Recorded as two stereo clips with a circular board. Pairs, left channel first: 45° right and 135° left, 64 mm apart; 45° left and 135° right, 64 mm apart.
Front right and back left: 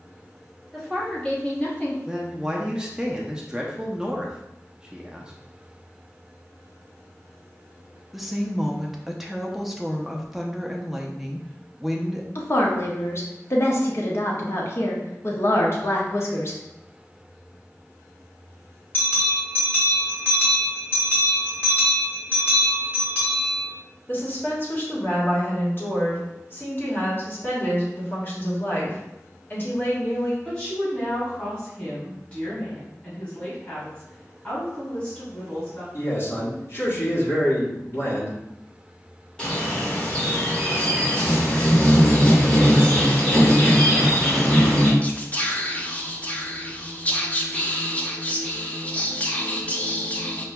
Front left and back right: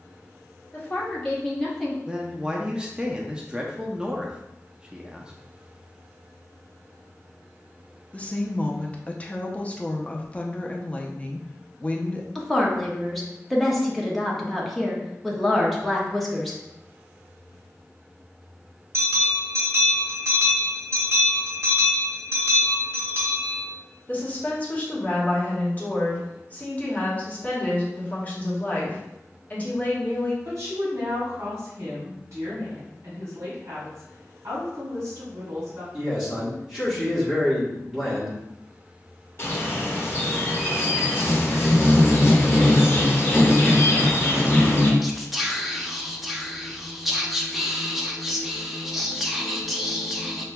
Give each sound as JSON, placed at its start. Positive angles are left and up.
{"t": 0.7, "sound": "a woman speaking", "azimuth_deg": 40, "distance_m": 1.2}
{"t": 2.1, "sound": "a man speaking", "azimuth_deg": 180, "distance_m": 0.5}
{"t": 8.1, "sound": "a woman speaking", "azimuth_deg": 50, "distance_m": 0.5}
{"t": 12.3, "sound": "a woman speaking", "azimuth_deg": -45, "distance_m": 0.9}
{"t": 18.9, "sound": "a bell", "azimuth_deg": -95, "distance_m": 1.7}
{"t": 24.1, "sound": "a woman speaking", "azimuth_deg": -5, "distance_m": 1.2}
{"t": 30.4, "sound": "a woman speaking", "azimuth_deg": -110, "distance_m": 2.0}
{"t": 35.9, "sound": "a man speaking", "azimuth_deg": -65, "distance_m": 1.5}
{"t": 39.4, "sound": "a bird", "azimuth_deg": 20, "distance_m": 1.3}
{"t": 45.0, "sound": "whispering", "azimuth_deg": -50, "distance_m": 0.6}